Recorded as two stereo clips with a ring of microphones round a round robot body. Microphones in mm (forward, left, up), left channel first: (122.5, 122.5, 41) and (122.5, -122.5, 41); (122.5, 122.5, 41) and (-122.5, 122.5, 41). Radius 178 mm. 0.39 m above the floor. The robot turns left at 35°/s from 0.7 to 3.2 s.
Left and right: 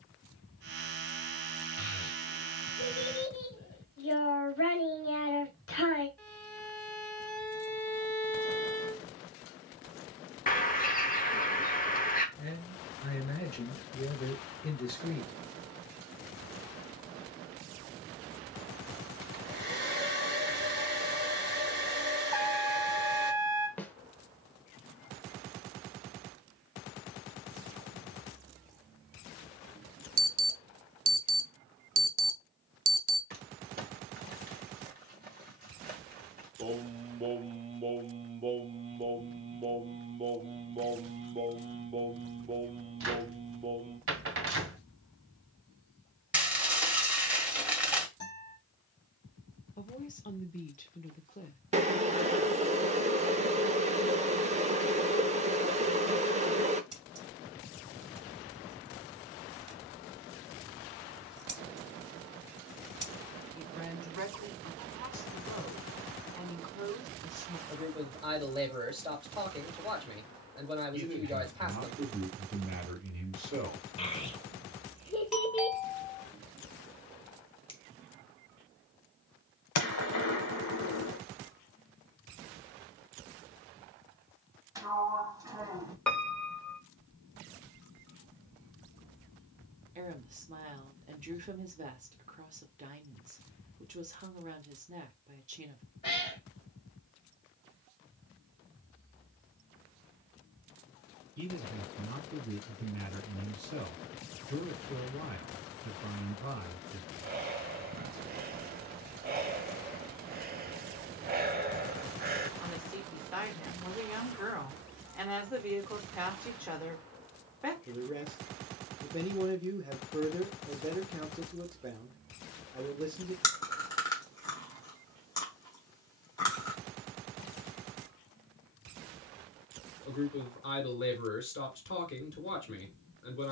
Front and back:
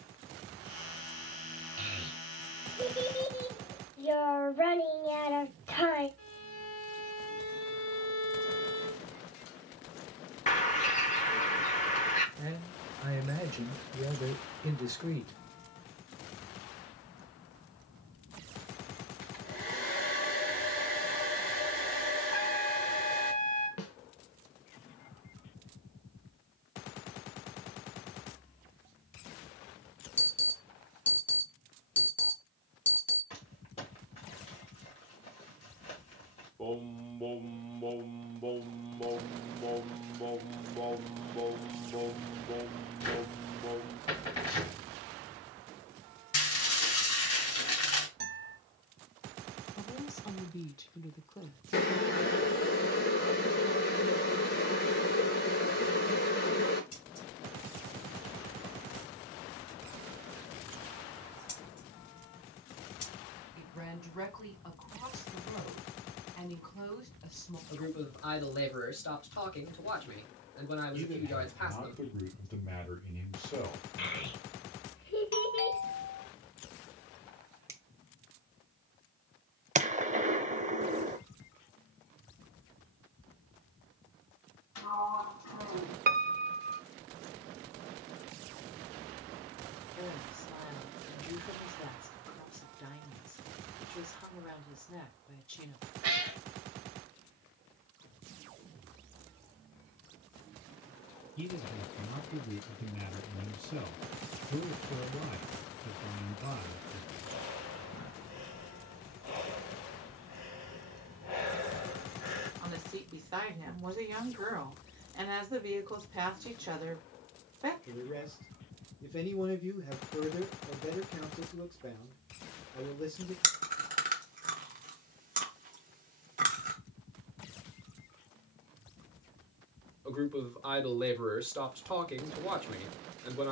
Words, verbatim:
You're running out of time. And I imagined rather indiscreet. Boom, boom, boom, boom, boom, boom, boom, boom, boom, boom, boom, boom, boom. A voice on the beach under the cliff. It ran directly across the road and enclosed a small... A group of idle laborers stopped talking to watch me, and when I was Ethan a few yards past them... Ethan has not forgotten the matter in himself. Aaron smiled and drew from his vest a cross of diamonds, which was hung around his neck by a chain of... Edith has not forgotten the matter in himself. Heard for a while, but by and by for... On the seat beside him was a young girl, and as the vehicles passed each other... For the rest, if any one of you have further or better counsel to expound, I will listen to... A group of idle laborers stopped talking to watch me, and when I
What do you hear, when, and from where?
1.8 s a child speaking: 130° left, 1.8 m; by 6.1 s 80° left, 1.8 m
6.2 s a violin: 5° left, 1.5 m
10.5 s a bird: 50° left, 1.0 m
12.4 s a man speaking: 110° left, 1.2 m
19.2 s a hair dryer: 60° right, 1.7 m
22.3 s a trumpet: 15° right, 1.7 m
23.8 s a snare drum: 5° left, 0.6 m
30.2 s an alarm: 80° right, 0.5 m
33.3 s crumpling: 60° right, 1.7 m
36.6 s singing: 85° right, 0.9 m
43.0 s a cupboard door: 70° right, 1.7 m
46.3 s dishes clattering: 5° right, 1.5 m
48.2 s a guitar: 160° left, 1.5 m
49.8 s a woman speaking: 65° left, 1.0 m
51.7 s boiling: 35° right, 0.8 m
56.9 s scissors: 20° right, 2 m
63.5 s a woman speaking: 75° right, 2 m
67.7 s a man speaking: 25° right, 2.5 m
70.9 s a man speaking: 65° right, 1.9 m
74.0 s a child speaking: 30° left, 1.5 m
75.3 s a doorbell: 5° right, 1.9 m
77.7 s a finger snap: 120° left, 0.9 m
79.8 s a gunshot: 115° left, 0.7 m
84.8 s a sliding door: 15° right, 1.1 m
86.1 s a piano: 175° left, 0.6 m
90.0 s a woman speaking: 85° right, 0.9 m
96.0 s a cat meowing: 165° left, 1.0 m
101.4 s a man speaking: 60° right, 2.5 m
107.2 s breathing: 35° right, 0.6 m
112.6 s a woman speaking: 160° right, 1.3 m
117.9 s a man speaking: 45° right, 0.9 m
123.4 s chewing: 155° left, 1.0 m
130.1 s a man speaking: 95° left, 2 m